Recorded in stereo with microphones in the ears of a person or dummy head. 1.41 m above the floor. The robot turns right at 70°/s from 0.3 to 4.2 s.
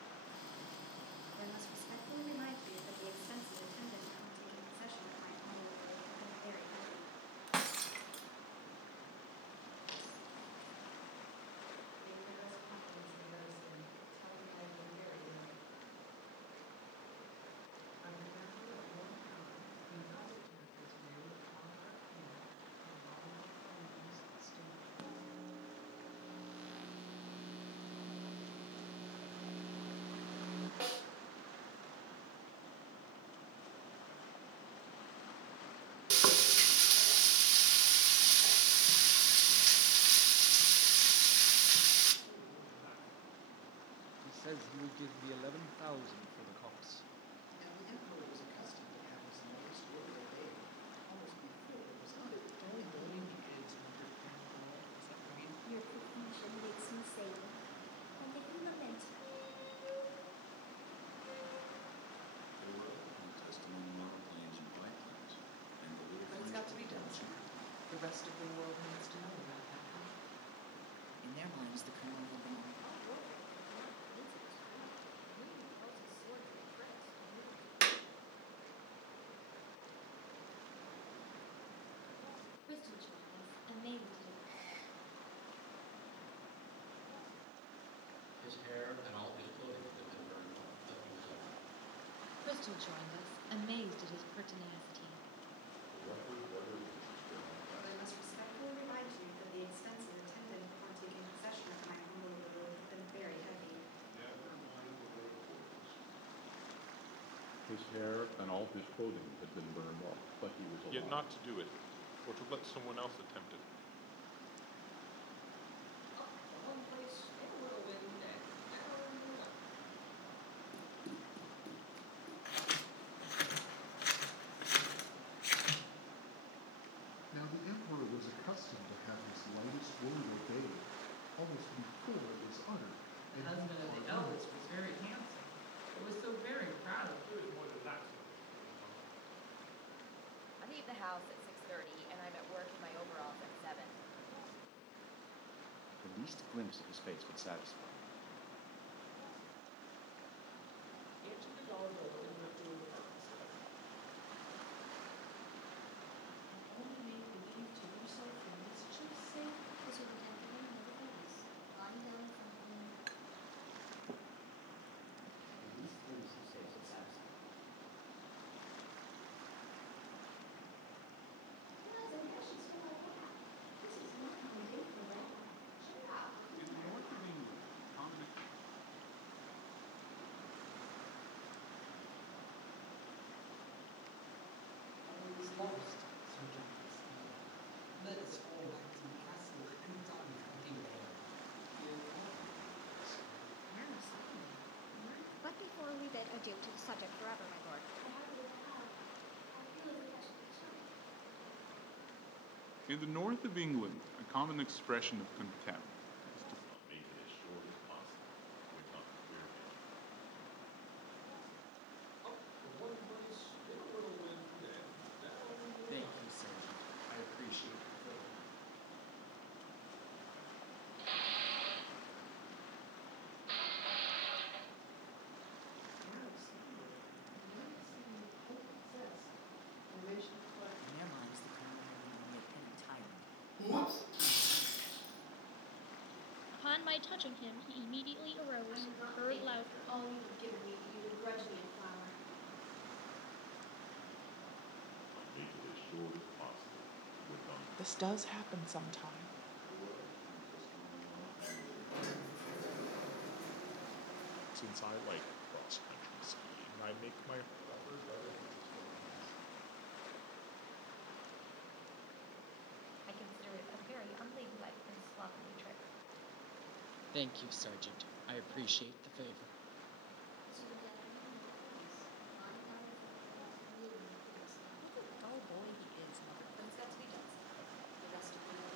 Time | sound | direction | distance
1.4 | a woman speaking | 135° right | 3 m
7.5 | breaking glass | 5° left (ahead or behind) | 0.9 m
9.9 | a dropped coin | 35° left (ahead or behind) | 1.4 m
12.0 | a woman speaking | 45° left (ahead or behind) | 4.5 m
18.0 | a woman speaking | centre (ahead or behind) | 5 m
25.0 | a microwave | 5° right (ahead or behind) | 0.6 m
30.8 | a snare drum | 15° right (ahead or behind) | 4.5 m
36.1 | frying | 80° right | 1.4 m
42.2 | a man speaking | 80° left | 3 m
44.2 | a man speaking | 25° right (ahead or behind) | 0.8 m
47.6 | a man speaking | 65° left (ahead or behind) | 2.5 m
52.1 | a woman speaking | 40° left (ahead or behind) | 1.5 m
55.6 | a woman speaking | 45° left (ahead or behind) | 1.3 m
59.2 | a squeak | 10° left (ahead or behind) | 1.5 m
62.6 | a man speaking | 70° left (ahead or behind) | 1.5 m
66.3 | a woman speaking | 10° right (ahead or behind) | 4 m
71.2 | a man speaking | 55° right (ahead or behind) | 1.4 m
72.8 | a woman speaking | 65° left (ahead or behind) | 1.9 m
77.8 | a clap | 40° right (ahead or behind) | 0.7 m
82.7 | a woman speaking | 20° left (ahead or behind) | 2.5 m
84.5 | a squeak | 15° right (ahead or behind) | 6 m
88.4 | a man speaking | 50° right (ahead or behind) | 6 m
92.5 | a woman speaking | 30° right (ahead or behind) | 1.9 m
95.9 | a man speaking | 10° left (ahead or behind) | 4 m
97.8 | a woman speaking | 50° left (ahead or behind) | 4 m
104.1 | a man speaking | 15° right (ahead or behind) | 7 m
107.7 | a man speaking | 30° left (ahead or behind) | 0.6 m
110.9 | a man speaking | 5° left (ahead or behind) | 0.7 m
116.2 | a man speaking | 35° left (ahead or behind) | 3 m
120.7 | running footsteps | 20° right (ahead or behind) | 2.5 m
122.5 | scissors | 45° left (ahead or behind) | 0.8 m
127.3 | a man speaking | 85° left | 1.0 m
133.3 | a woman speaking | centre (ahead or behind) | 6.5 m
137.3 | a man speaking | 70° left (ahead or behind) | 5.5 m
140.6 | a woman speaking | centre (ahead or behind) | 1.0 m
146.0 | a man speaking | 5° left (ahead or behind) | 0.9 m
151.2 | a woman speaking | 15° right (ahead or behind) | 5 m
156.5 | a woman speaking | 10° right (ahead or behind) | 5.5 m
159.9 | a woman speaking | 75° left (ahead or behind) | 2 m
163.1 | tapping | 30° right (ahead or behind) | 0.6 m
165.6 | a man speaking | 40° left (ahead or behind) | 3.5 m
171.8 | a woman speaking | 65° left (ahead or behind) | 3.5 m
176.6 | a man speaking | 75° left (ahead or behind) | 0.9 m
178.4 | a cupboard door | 75° left (ahead or behind) | 2.5 m
185.1 | a man speaking | 10° right (ahead or behind) | 8 m
191.7 | a man speaking | 45° left (ahead or behind) | 3.5 m
193.6 | a woman speaking | 45° left (ahead or behind) | 1.6 m
195.4 | a woman speaking | 10° left (ahead or behind) | 0.9 m
198.0 | a woman speaking | 85° left | 4.5 m
202.9 | a man speaking | 10° right (ahead or behind) | 0.5 m
206.7 | a man speaking | 35° left (ahead or behind) | 2 m
212.2 | a man speaking | 25° right (ahead or behind) | 4 m
215.9 | a woman speaking | 10° left (ahead or behind) | 2 m
221.0 | dishes clattering | 45° right (ahead or behind) | 0.9 m
225.9 | a woman speaking | 30° left (ahead or behind) | 3.5 m
230.8 | a man speaking | 60° left (ahead or behind) | 1.0 m
233.6 | breaking glass | 70° left (ahead or behind) | 4 m
236.5 | a woman speaking | 30° left (ahead or behind) | 0.5 m
238.7 | a woman speaking | 45° left (ahead or behind) | 4 m
245.1 | a man speaking | 25° left (ahead or behind) | 0.8 m
247.8 | a woman speaking | centre (ahead or behind) | 0.6 m
249.6 | a man speaking | 80° left | 3.5 m
251.4 | a sliding door | 80° left | 3.5 m
254.6 | a man speaking | 40° left (ahead or behind) | 0.6 m
257.6 | a man speaking | 25° right (ahead or behind) | 6.5 m
263.1 | a woman speaking | 10° left (ahead or behind) | 1.8 m
267.1 | a woman speaking | 30° right (ahead or behind) | 0.6 m
270.5 | a woman speaking | 85° left | 4 m
274.8 | a woman speaking | 70° left (ahead or behind) | 0.8 m
276.6 | a woman speaking | 40° right (ahead or behind) | 5 m